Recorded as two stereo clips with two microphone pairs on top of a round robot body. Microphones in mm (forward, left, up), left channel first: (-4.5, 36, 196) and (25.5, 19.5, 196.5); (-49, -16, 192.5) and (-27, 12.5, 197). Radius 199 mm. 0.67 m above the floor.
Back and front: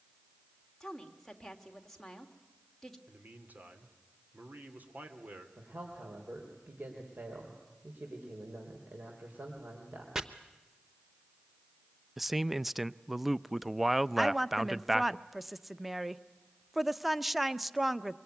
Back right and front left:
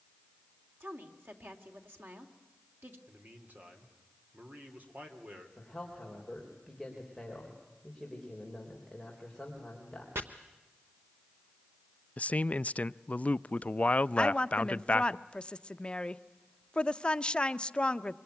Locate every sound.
0.8 s a woman speaking: 70° left, 2.5 m
3.1 s a man speaking: 10° left, 3 m
5.6 s a man speaking: 45° right, 4 m
10.2 s chopping: 50° left, 0.7 m
12.2 s a man speaking: 110° right, 0.6 m
14.2 s a woman speaking: 110° right, 1.0 m